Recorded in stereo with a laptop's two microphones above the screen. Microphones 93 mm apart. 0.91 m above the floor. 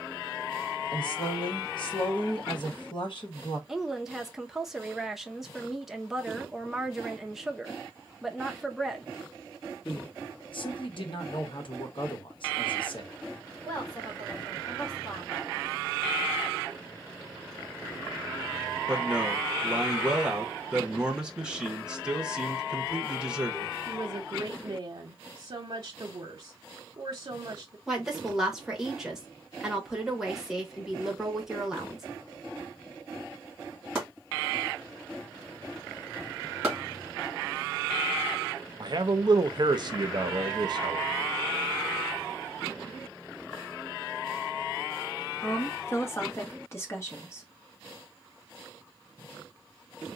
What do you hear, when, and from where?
0.9 s a woman speaking: 55° left (ahead or behind), 1.1 m
3.7 s a woman speaking: 5° right (ahead or behind), 0.5 m
9.8 s a man speaking: 65° left (ahead or behind), 1.0 m
13.7 s a woman speaking: 40° left (ahead or behind), 1.9 m
18.9 s a man speaking: 10° right (ahead or behind), 0.9 m
23.9 s a woman speaking: 55° right (ahead or behind), 0.8 m
27.9 s a woman speaking: 5° right (ahead or behind), 1.1 m
34.0 s chopping: 10° right (ahead or behind), 1.7 m
38.8 s a man speaking: 50° right (ahead or behind), 0.5 m
45.4 s a woman speaking: 30° left (ahead or behind), 1.1 m